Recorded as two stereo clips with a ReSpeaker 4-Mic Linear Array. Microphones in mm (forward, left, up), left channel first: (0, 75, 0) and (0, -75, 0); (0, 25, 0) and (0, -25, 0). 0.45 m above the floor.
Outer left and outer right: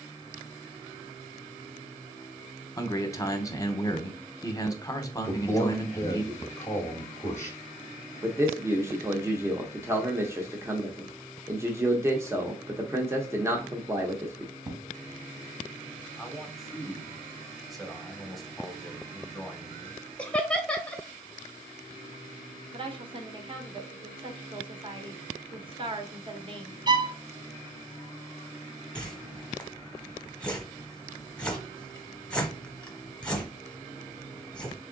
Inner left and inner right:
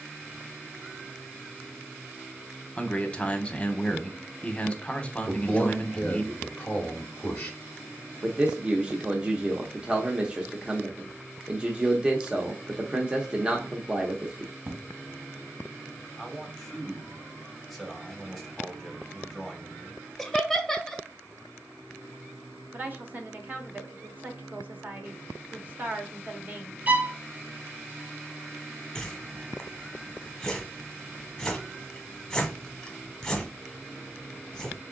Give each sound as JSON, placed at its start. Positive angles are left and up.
{"t": 2.8, "sound": "a man speaking", "side_deg": 20, "distance_m": 0.9}
{"t": 5.2, "sound": "a man speaking", "side_deg": 15, "distance_m": 1.1}
{"t": 8.2, "sound": "a man speaking", "side_deg": -15, "distance_m": 0.7}
{"t": 14.7, "sound": "an explosion", "side_deg": -30, "distance_m": 1.6}
{"t": 16.2, "sound": "a man speaking", "side_deg": 0, "distance_m": 1.2}
{"t": 20.2, "sound": "laughter", "side_deg": 5, "distance_m": 0.9}
{"t": 22.7, "sound": "a woman speaking", "side_deg": -35, "distance_m": 1.0}
{"t": 26.9, "sound": "a violin", "side_deg": -30, "distance_m": 0.6}
{"t": 28.9, "sound": "a whoosh", "side_deg": 5, "distance_m": 1.1}